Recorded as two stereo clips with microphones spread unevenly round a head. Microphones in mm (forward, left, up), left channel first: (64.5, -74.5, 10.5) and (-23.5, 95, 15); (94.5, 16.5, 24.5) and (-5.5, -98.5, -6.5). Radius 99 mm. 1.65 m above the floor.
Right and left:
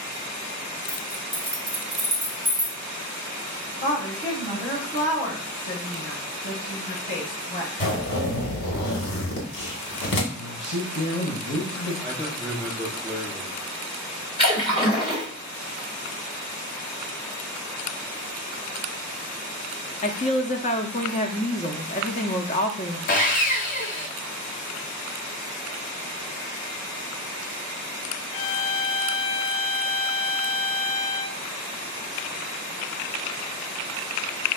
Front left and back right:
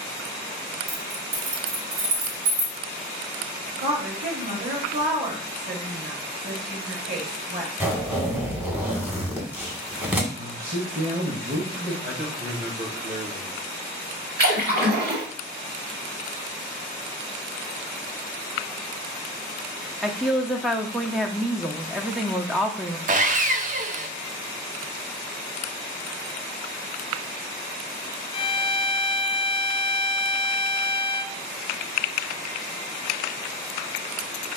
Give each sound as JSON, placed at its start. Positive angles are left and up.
{"t": 0.9, "sound": "keys jangling", "azimuth_deg": -130, "distance_m": 0.7}
{"t": 3.8, "sound": "a woman speaking", "azimuth_deg": -120, "distance_m": 1.4}
{"t": 7.8, "sound": "a zipper", "azimuth_deg": -55, "distance_m": 1.7}
{"t": 10.3, "sound": "a man speaking", "azimuth_deg": -105, "distance_m": 1.2}
{"t": 12.0, "sound": "a man speaking", "azimuth_deg": -150, "distance_m": 1.2}
{"t": 14.4, "sound": "a splash", "azimuth_deg": -115, "distance_m": 3.0}
{"t": 20.0, "sound": "a woman speaking", "azimuth_deg": -30, "distance_m": 0.7}
{"t": 23.1, "sound": "sawing", "azimuth_deg": -100, "distance_m": 0.5}
{"t": 28.3, "sound": "a violin", "azimuth_deg": -5, "distance_m": 0.5}